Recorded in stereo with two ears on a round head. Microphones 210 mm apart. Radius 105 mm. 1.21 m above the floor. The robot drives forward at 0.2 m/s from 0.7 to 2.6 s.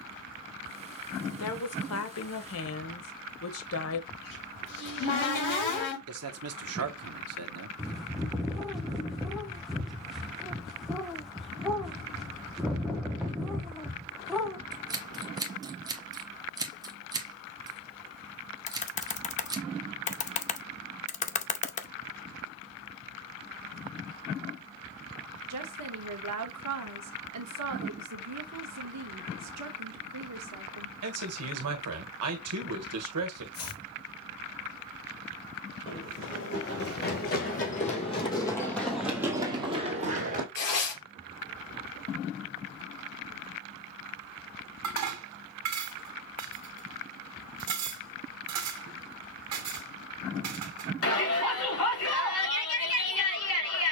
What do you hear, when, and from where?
1.4 s a woman speaking: 70° left (ahead or behind), 1.0 m; by 4.0 s 65° left (ahead or behind), 1.1 m
4.1 s a cupboard door: 50° left (ahead or behind), 3 m
6.1 s a man speaking: 70° right (ahead or behind), 0.9 m
7.8 s a bird: centre (ahead or behind), 1.0 m
14.7 s scissors: 15° right (ahead or behind), 1.0 m
18.7 s typing on a keyboard: 30° left (ahead or behind), 0.6 m
25.5 s a woman speaking: 80° right, 1.2 m
31.0 s a man speaking: 70° right (ahead or behind), 1.6 m
33.5 s chopping: 70° left (ahead or behind), 4 m
35.9 s running footsteps: 60° left (ahead or behind), 3.5 m; by 40.5 s 40° right (ahead or behind), 2.5 m
40.5 s tearing paper: 75° left (ahead or behind), 3 m
44.8 s dishes clattering: 80° right, 1.5 m
51.0 s a shout: 70° left (ahead or behind), 3.5 m